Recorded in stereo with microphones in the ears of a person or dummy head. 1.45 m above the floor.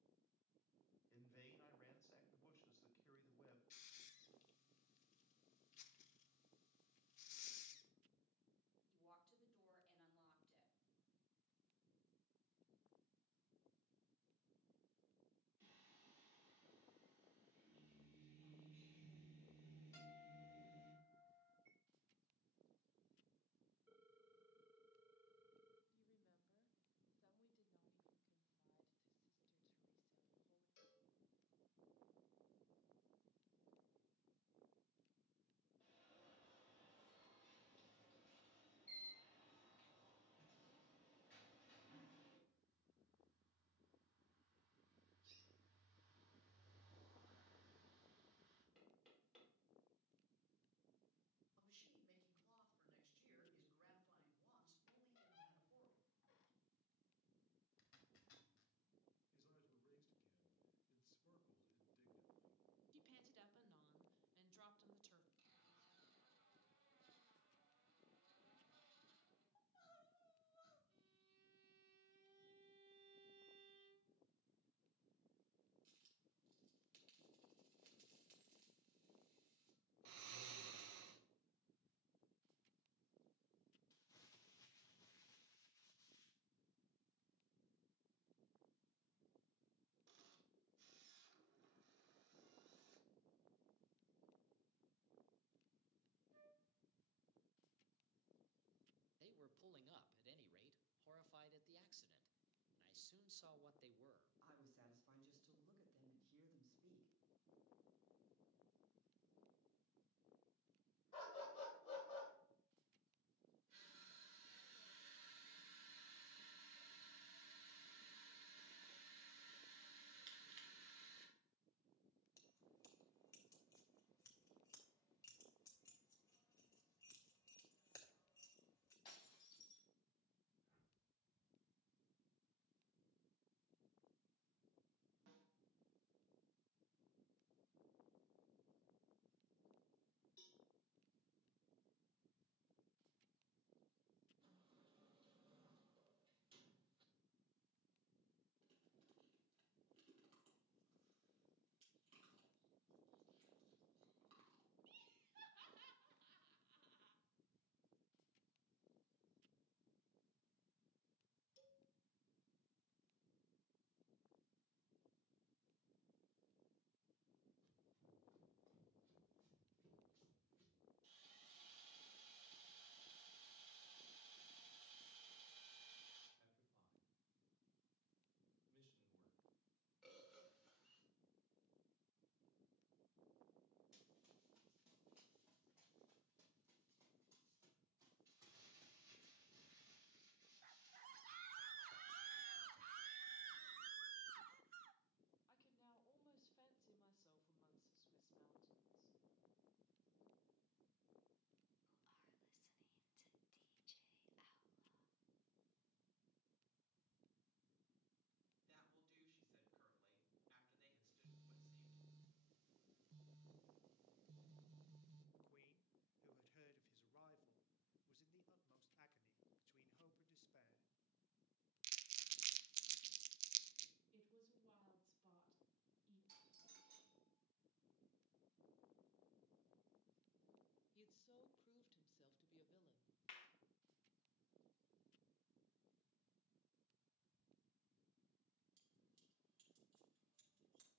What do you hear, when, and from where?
1.1 s a man speaking: 15° left (ahead or behind), 1.4 m
3.7 s a hiss: 40° left (ahead or behind), 0.9 m
8.9 s a woman speaking: 5° left (ahead or behind), 4 m
15.6 s singing: 15° right (ahead or behind), 4.5 m
19.9 s a guitar: 20° left (ahead or behind), 3.5 m
21.6 s a chime: 80° right, 3.5 m
23.9 s a ringtone: 15° right (ahead or behind), 0.5 m
25.9 s a woman speaking: 50° left (ahead or behind), 0.7 m
30.8 s a cowbell: 45° left (ahead or behind), 1.3 m
35.8 s an alarm: 10° left (ahead or behind), 5.5 m
42.5 s a bird: 60° right (ahead or behind), 3.5 m
48.8 s knocking: 5° right (ahead or behind), 4.5 m
51.6 s a man speaking: 75° right (ahead or behind), 4.5 m
54.9 s a squeak: 60° left (ahead or behind), 0.7 m
57.8 s a zipper: 55° left (ahead or behind), 1.4 m
59.3 s a man speaking: 50° left (ahead or behind), 1.9 m
62.9 s a woman speaking: 65° right (ahead or behind), 0.9 m
65.4 s a zipper: 75° right (ahead or behind), 4.5 m
69.5 s crying: 25° left (ahead or behind), 0.9 m
70.9 s a violin: 50° right (ahead or behind), 4 m
75.8 s a dropped coin: 50° right (ahead or behind), 2 m
80.0 s snoring: 70° right (ahead or behind), 1.0 m
83.9 s crumpling: 15° left (ahead or behind), 0.6 m
90.1 s a camera shutter: 55° right (ahead or behind), 0.6 m
96.3 s a flute: 85° right, 2 m
99.2 s a man speaking: 60° right (ahead or behind), 0.5 m
104.4 s a woman speaking: 70° right (ahead or behind), 1.3 m
111.1 s a dog barking: 30° left (ahead or behind), 3 m
113.7 s crushing: 35° right (ahead or behind), 4.5 m
120.3 s crushing: 60° right (ahead or behind), 1.7 m
122.4 s keys jangling: 20° left (ahead or behind), 0.9 m
129.1 s breaking glass: 25° left (ahead or behind), 5.5 m
130.6 s a whoosh: 20° right (ahead or behind), 6 m
135.3 s a snare drum: 65° right (ahead or behind), 1.7 m
140.4 s a cowbell: 15° left (ahead or behind), 1.1 m
144.4 s a sliding door: 25° right (ahead or behind), 1.0 m
148.6 s chewing: 35° right (ahead or behind), 3.5 m
154.9 s laughter: 55° right (ahead or behind), 1.6 m
161.6 s a cowbell: 55° left (ahead or behind), 1.8 m
167.6 s running footsteps: 20° right (ahead or behind), 5.5 m; by 170.8 s 15° right (ahead or behind), 3 m
171.0 s sawing: 40° right (ahead or behind), 4 m
176.4 s a man speaking: 90° right, 2.5 m
180.0 s a bird: centre (ahead or behind), 2.5 m
183.9 s running footsteps: 5° right (ahead or behind), 5.5 m; by 189.2 s 30° right (ahead or behind), 3 m
188.2 s crumpling: 15° right (ahead or behind), 5.5 m
190.6 s a scream: 40° right (ahead or behind), 0.5 m
195.5 s a woman speaking: 20° left (ahead or behind), 1.0 m
201.9 s whispering: 50° left (ahead or behind), 1.3 m
208.6 s a woman speaking: 60° right (ahead or behind), 4.5 m
211.0 s a phone buzzing: 60° right (ahead or behind), 0.9 m
215.3 s a man speaking: 60° left (ahead or behind), 0.5 m
221.8 s crumpling: 70° right (ahead or behind), 0.5 m
224.1 s a woman speaking: 35° right (ahead or behind), 4 m
226.3 s a doorbell: 45° right (ahead or behind), 1.6 m
230.9 s a woman speaking: 30° left (ahead or behind), 0.5 m
233.3 s a clap: 25° left (ahead or behind), 0.7 m
238.8 s keys jangling: 65° right (ahead or behind), 3 m